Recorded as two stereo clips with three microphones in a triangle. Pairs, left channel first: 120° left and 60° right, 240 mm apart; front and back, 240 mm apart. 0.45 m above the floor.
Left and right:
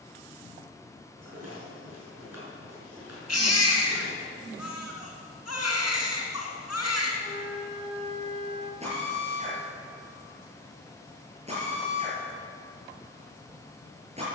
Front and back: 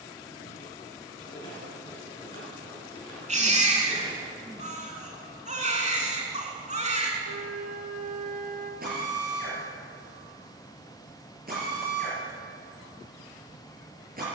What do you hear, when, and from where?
1.2 s a rattle: 75° right, 6 m
3.3 s a baby crying: 120° left, 3 m
7.2 s a flute: 130° right, 2 m
8.8 s a drill: 125° right, 6.5 m